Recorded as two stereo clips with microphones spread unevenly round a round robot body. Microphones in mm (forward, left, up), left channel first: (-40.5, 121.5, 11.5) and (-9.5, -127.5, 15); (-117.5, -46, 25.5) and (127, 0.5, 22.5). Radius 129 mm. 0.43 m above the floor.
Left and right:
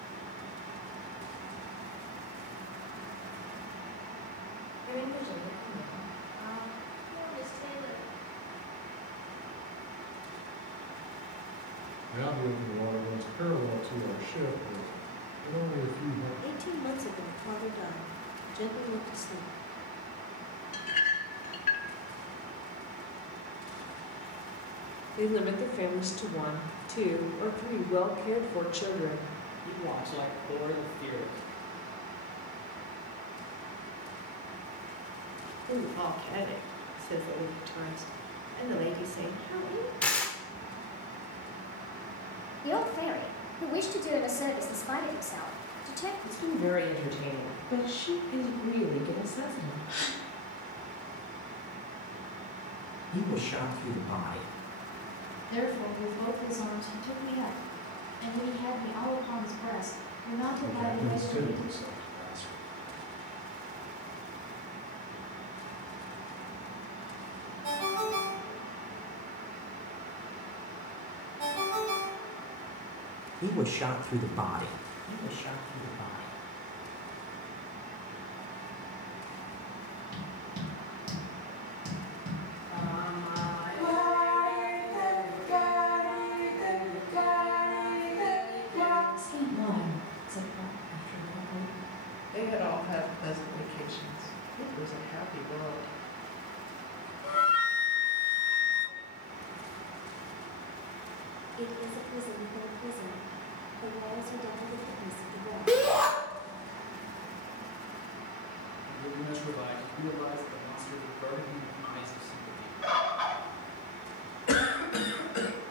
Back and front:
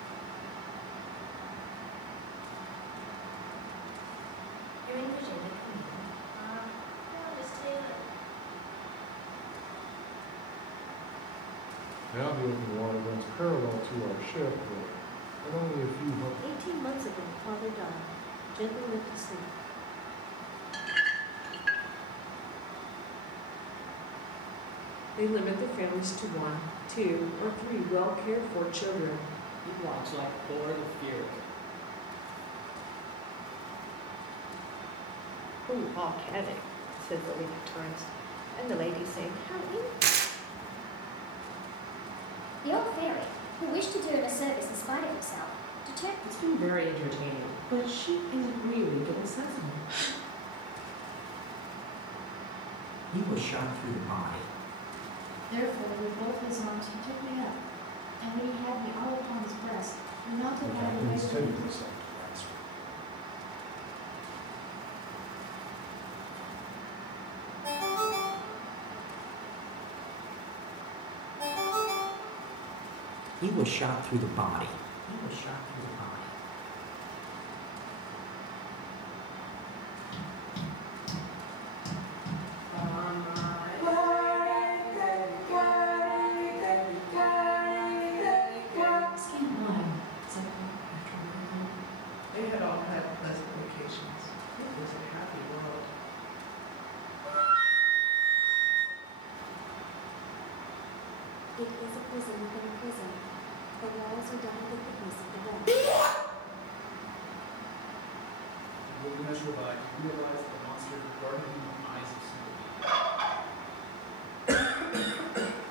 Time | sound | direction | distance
4.9 | a woman speaking | 25° left | 1.6 m
6.3 | a woman speaking | 30° right | 3.5 m
12.1 | a man speaking | 85° right | 1.4 m
16.4 | a woman speaking | 90° left | 1.0 m
20.7 | a clink | 100° left | 0.7 m
25.2 | a woman speaking | 150° left | 1.0 m
29.6 | a man speaking | 65° left | 1.5 m
35.7 | a woman speaking | 75° right | 1.1 m
40.0 | tearing paper | 15° left | 0.7 m
42.6 | a man speaking | 150° left | 1.1 m
46.2 | a woman speaking | 50° left | 2.5 m
49.9 | a gasp | 65° left | 3 m
53.1 | a man speaking | 50° left | 3 m
55.5 | a woman speaking | 75° left | 3 m
60.6 | a man speaking | 55° right | 2.5 m
67.6 | a ringtone | 70° right | 1.3 m
73.4 | a man speaking | 15° right | 0.9 m
75.1 | a man speaking | 160° left | 2.0 m
80.1 | tapping | 130° right | 3.5 m
82.7 | singing | 150° left | 3.5 m
89.2 | a woman speaking | 25° left | 2.5 m
92.3 | a woman speaking | 150° left | 2 m
97.2 | a flute | 85° left | 0.7 m
101.6 | a woman speaking | 105° right | 1.0 m
105.7 | a shout | 165° right | 1.1 m
108.9 | a man speaking | 130° left | 2.5 m
112.8 | a bird | 5° left | 3 m
114.5 | a cough | 90° left | 2.5 m